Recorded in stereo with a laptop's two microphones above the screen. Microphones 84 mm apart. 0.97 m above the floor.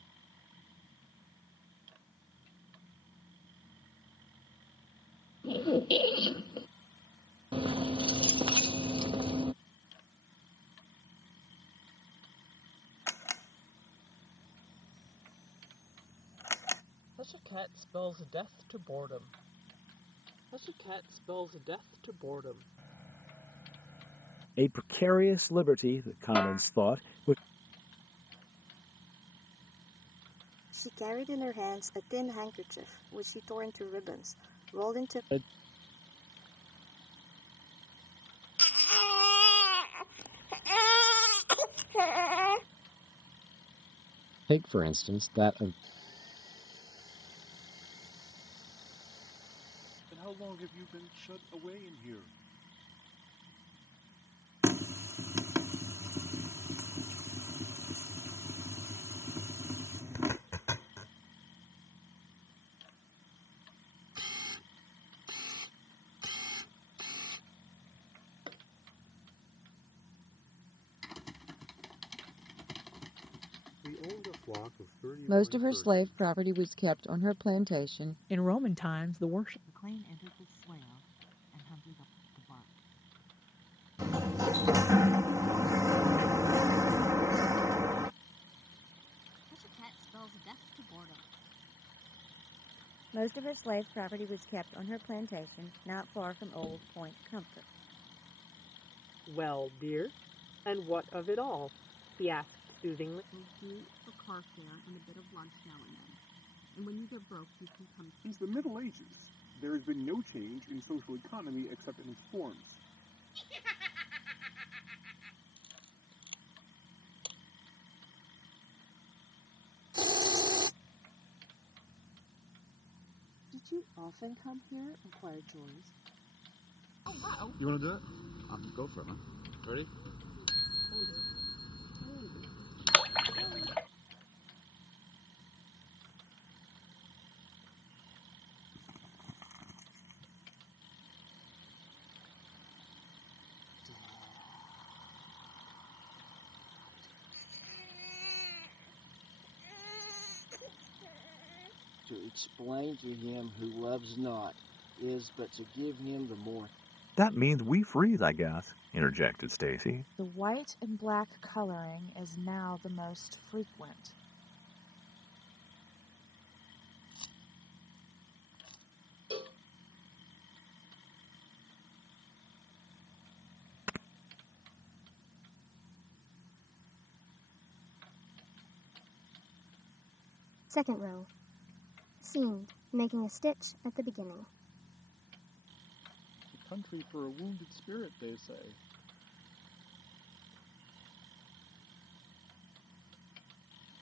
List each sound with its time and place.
5.4 s a squeak: 55° left (ahead or behind)
7.5 s keys jangling: 75° right (ahead or behind)
13.1 s a camera shutter: 30° left (ahead or behind)
17.2 s a woman speaking: 70° right (ahead or behind)
20.5 s a woman speaking: 80° right
22.8 s sawing: 20° left (ahead or behind)
24.6 s a man speaking: 25° left (ahead or behind)
26.4 s a snare drum: 15° left (ahead or behind)
30.7 s a woman speaking: 40° right (ahead or behind)
35.3 s hammering: 75° right (ahead or behind)
38.6 s a baby crying: 15° left (ahead or behind)
44.5 s a man speaking: 60° right (ahead or behind)
45.8 s sawing: 45° right (ahead or behind)
50.1 s a man speaking: 10° right (ahead or behind)
54.6 s a running tap: 35° right (ahead or behind)
60.1 s a zipper: 35° left (ahead or behind)
64.2 s a camera shutter: 55° right (ahead or behind)
68.5 s chopping: 75° right (ahead or behind)
71.0 s typing on a keyboard: 5° right (ahead or behind)
73.8 s a man speaking: 35° left (ahead or behind)
75.3 s a woman speaking: 60° right (ahead or behind)
78.3 s a woman speaking: 10° left (ahead or behind)
79.7 s a woman speaking: 25° left (ahead or behind)
84.0 s a sliding door: 40° right (ahead or behind)
89.5 s a woman speaking: 5° left (ahead or behind)
93.1 s a woman speaking: 30° left (ahead or behind)
96.6 s a thud: 70° right (ahead or behind)
99.3 s a woman speaking: 20° left (ahead or behind)
103.3 s a woman speaking: 55° left (ahead or behind)
108.2 s a man speaking: 45° right (ahead or behind)
113.3 s laughter: 10° left (ahead or behind)
115.6 s a camera shutter: 80° right
119.9 s a hiss: 60° right (ahead or behind)
123.5 s a woman speaking: 50° right (ahead or behind)
127.1 s a bicycle bell: 65° left (ahead or behind)
132.9 s a splash: 15° left (ahead or behind)
138.8 s crumpling: 35° right (ahead or behind)
143.8 s whispering: 55° left (ahead or behind)
147.3 s a baby crying: 30° left (ahead or behind)
152.1 s a man speaking: 75° right (ahead or behind)
157.2 s a man speaking: 30° left (ahead or behind)
160.2 s a woman speaking: 50° left (ahead or behind)
167.1 s keys jangling: 70° left (ahead or behind)
169.3 s a cowbell: 80° right
173.9 s snoring: 25° right (ahead or behind)
180.7 s a woman speaking: 40° right (ahead or behind)
186.5 s a man speaking: 60° left (ahead or behind)